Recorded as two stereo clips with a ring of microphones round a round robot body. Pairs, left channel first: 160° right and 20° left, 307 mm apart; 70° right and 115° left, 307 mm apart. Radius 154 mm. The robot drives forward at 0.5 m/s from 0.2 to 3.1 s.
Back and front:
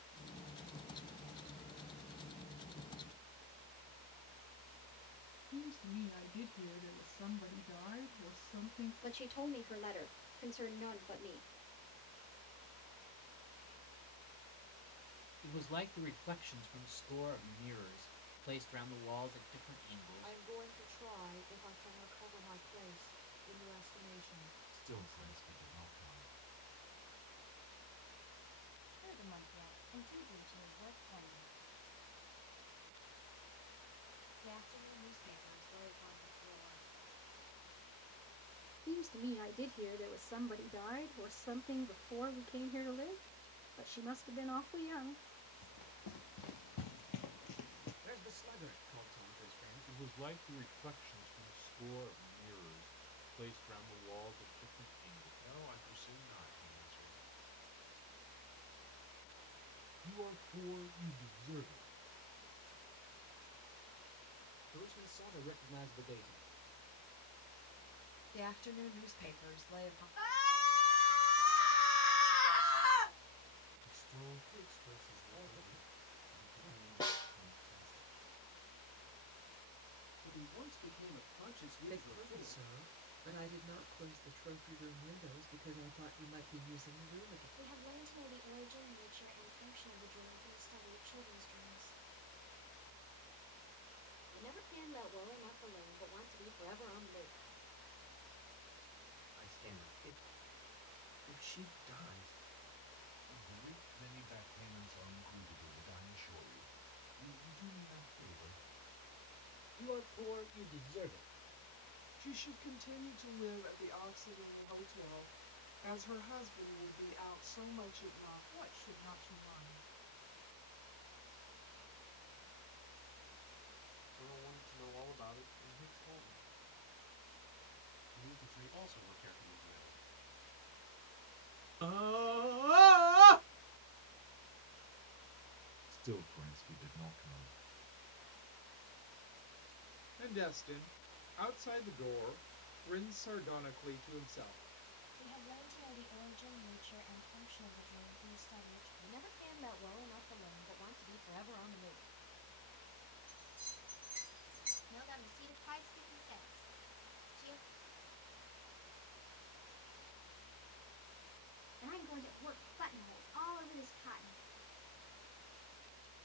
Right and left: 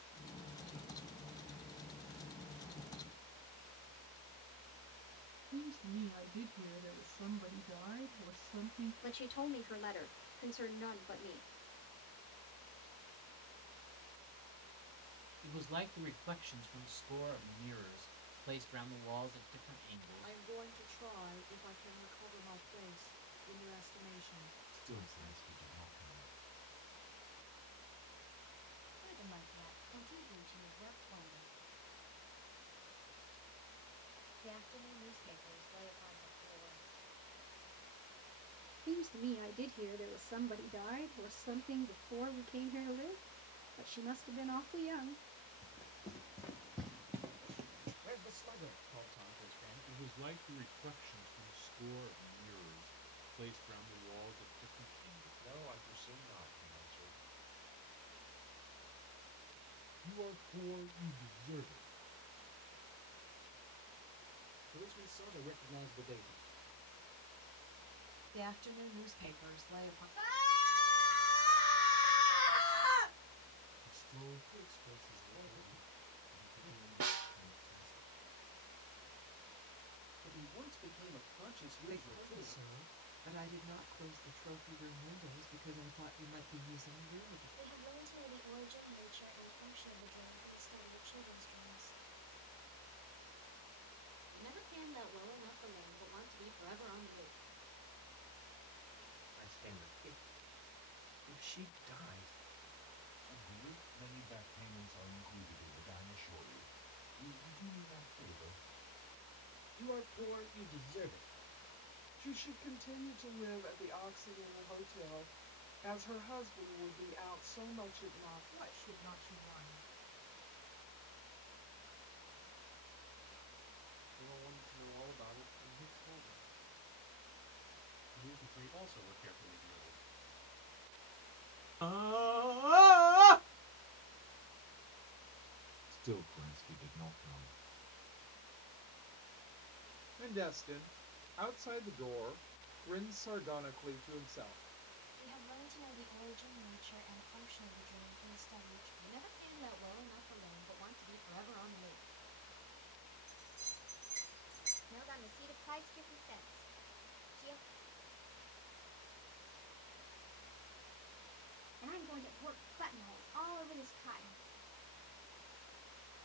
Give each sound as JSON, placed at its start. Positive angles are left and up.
{"t": 5.5, "sound": "a woman speaking", "azimuth_deg": 140, "distance_m": 2.5}
{"t": 9.0, "sound": "a woman speaking", "azimuth_deg": -100, "distance_m": 1.1}
{"t": 15.4, "sound": "a man speaking", "azimuth_deg": 145, "distance_m": 1.4}
{"t": 20.2, "sound": "a woman speaking", "azimuth_deg": 100, "distance_m": 1.0}
{"t": 24.7, "sound": "a man speaking", "azimuth_deg": -175, "distance_m": 2.5}
{"t": 29.0, "sound": "a woman speaking", "azimuth_deg": 155, "distance_m": 2.0}
{"t": 34.4, "sound": "a woman speaking", "azimuth_deg": -165, "distance_m": 2.0}
{"t": 38.9, "sound": "a woman speaking", "azimuth_deg": 135, "distance_m": 0.9}
{"t": 45.6, "sound": "running footsteps", "azimuth_deg": -140, "distance_m": 1.3}
{"t": 48.0, "sound": "a man speaking", "azimuth_deg": 60, "distance_m": 1.0}
{"t": 49.9, "sound": "a man speaking", "azimuth_deg": 120, "distance_m": 0.8}
{"t": 55.4, "sound": "a man speaking", "azimuth_deg": -175, "distance_m": 2.0}
{"t": 60.0, "sound": "a man speaking", "azimuth_deg": 65, "distance_m": 0.9}
{"t": 64.7, "sound": "a man speaking", "azimuth_deg": 155, "distance_m": 1.5}
{"t": 68.3, "sound": "a woman speaking", "azimuth_deg": 150, "distance_m": 2.0}
{"t": 70.2, "sound": "a shout", "azimuth_deg": -140, "distance_m": 1.7}
{"t": 73.8, "sound": "a man speaking", "azimuth_deg": 100, "distance_m": 2.0}
{"t": 77.0, "sound": "a snare drum", "azimuth_deg": 130, "distance_m": 1.1}
{"t": 80.2, "sound": "a man speaking", "azimuth_deg": -160, "distance_m": 1.7}
{"t": 81.9, "sound": "a woman speaking", "azimuth_deg": 70, "distance_m": 1.8}
{"t": 87.6, "sound": "a woman speaking", "azimuth_deg": 80, "distance_m": 1.3}
{"t": 94.3, "sound": "a woman speaking", "azimuth_deg": 125, "distance_m": 1.9}
{"t": 99.4, "sound": "a man speaking", "azimuth_deg": 95, "distance_m": 1.6}
{"t": 103.3, "sound": "a man speaking", "azimuth_deg": -170, "distance_m": 2.5}
{"t": 109.8, "sound": "a man speaking", "azimuth_deg": -100, "distance_m": 1.4}
{"t": 112.2, "sound": "a woman speaking", "azimuth_deg": -150, "distance_m": 1.8}
{"t": 118.5, "sound": "a woman speaking", "azimuth_deg": 145, "distance_m": 3.0}
{"t": 124.2, "sound": "a man speaking", "azimuth_deg": 155, "distance_m": 1.9}
{"t": 128.2, "sound": "a man speaking", "azimuth_deg": -155, "distance_m": 1.9}
{"t": 131.8, "sound": "a scream", "azimuth_deg": 40, "distance_m": 1.1}
{"t": 135.9, "sound": "a man speaking", "azimuth_deg": 85, "distance_m": 0.8}
{"t": 140.2, "sound": "a woman speaking", "azimuth_deg": -175, "distance_m": 1.3}
{"t": 145.2, "sound": "a woman speaking", "azimuth_deg": 135, "distance_m": 2.5}
{"t": 149.0, "sound": "a woman speaking", "azimuth_deg": 145, "distance_m": 1.6}
{"t": 153.3, "sound": "a bell", "azimuth_deg": 105, "distance_m": 1.6}
{"t": 154.9, "sound": "a woman speaking", "azimuth_deg": -170, "distance_m": 1.6}
{"t": 161.8, "sound": "a woman speaking", "azimuth_deg": 160, "distance_m": 1.2}